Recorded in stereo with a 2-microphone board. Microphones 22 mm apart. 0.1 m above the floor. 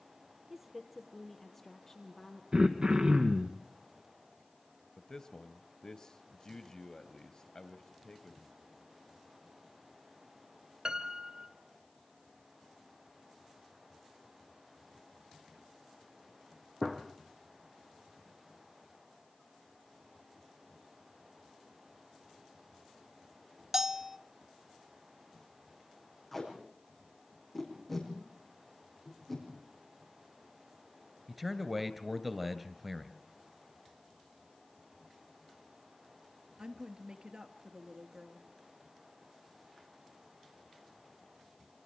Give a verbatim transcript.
His fits of boomy extraction and violent commentary are iconic. But this one, this juju at least, I wish to take with me. He turned away toward the ledge and clearing. I'm going to make it up for the little girl.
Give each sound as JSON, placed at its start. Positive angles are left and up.
{"t": 0.5, "sound": "a woman speaking", "side_deg": -20, "distance_m": 2.5}
{"t": 2.5, "sound": "throat clearing", "side_deg": -55, "distance_m": 1.7}
{"t": 5.0, "sound": "a man speaking", "side_deg": 35, "distance_m": 1.6}
{"t": 10.8, "sound": "a piano", "side_deg": -35, "distance_m": 1.6}
{"t": 16.8, "sound": "a gunshot", "side_deg": -5, "distance_m": 2.5}
{"t": 23.7, "sound": "a bell", "side_deg": -20, "distance_m": 0.6}
{"t": 26.3, "sound": "tape being pulled", "side_deg": 10, "distance_m": 7.0}
{"t": 31.3, "sound": "a man speaking", "side_deg": 0, "distance_m": 1.3}
{"t": 36.6, "sound": "a woman speaking", "side_deg": -40, "distance_m": 1.9}